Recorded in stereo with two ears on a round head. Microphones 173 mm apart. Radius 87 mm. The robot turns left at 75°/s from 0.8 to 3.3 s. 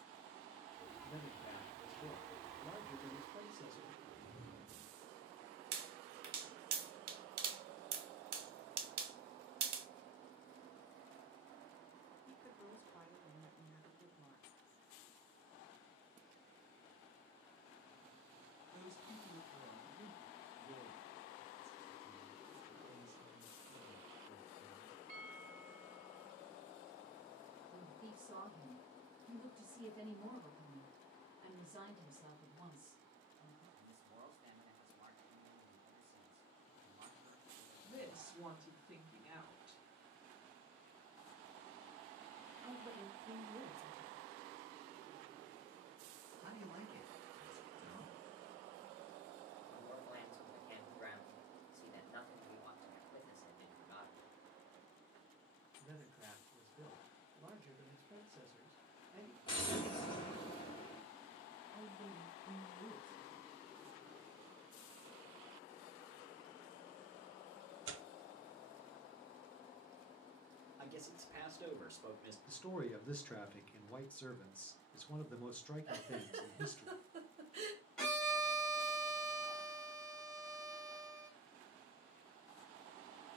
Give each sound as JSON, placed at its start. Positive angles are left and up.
{"t": 1.0, "sound": "a man speaking", "side_deg": 20, "distance_m": 0.8}
{"t": 4.0, "sound": "a whoosh", "side_deg": 5, "distance_m": 1.6}
{"t": 5.7, "sound": "a pop", "side_deg": -50, "distance_m": 1.4}
{"t": 12.3, "sound": "a woman speaking", "side_deg": 10, "distance_m": 0.7}
{"t": 18.7, "sound": "a man speaking", "side_deg": -40, "distance_m": 1.5}
{"t": 25.1, "sound": "a bell", "side_deg": -40, "distance_m": 1.2}
{"t": 27.7, "sound": "a woman speaking", "side_deg": -25, "distance_m": 2.0}
{"t": 33.8, "sound": "a man speaking", "side_deg": -30, "distance_m": 1.3}
{"t": 37.8, "sound": "a woman speaking", "side_deg": -5, "distance_m": 3.5}
{"t": 42.6, "sound": "a woman speaking", "side_deg": -15, "distance_m": 0.9}
{"t": 46.4, "sound": "a man speaking", "side_deg": -5, "distance_m": 3.0}
{"t": 49.7, "sound": "a man speaking", "side_deg": 15, "distance_m": 2.0}
{"t": 55.8, "sound": "a man speaking", "side_deg": -10, "distance_m": 0.9}
{"t": 59.5, "sound": "an explosion", "side_deg": 25, "distance_m": 1.2}
{"t": 61.7, "sound": "a woman speaking", "side_deg": 5, "distance_m": 3.0}
{"t": 67.9, "sound": "tearing paper", "side_deg": -65, "distance_m": 1.1}
{"t": 70.8, "sound": "a man speaking", "side_deg": -15, "distance_m": 1.6}
{"t": 72.5, "sound": "a man speaking", "side_deg": 10, "distance_m": 0.7}
{"t": 75.9, "sound": "a giggle", "side_deg": -35, "distance_m": 1.1}
{"t": 78.0, "sound": "a violin", "side_deg": 5, "distance_m": 2.5}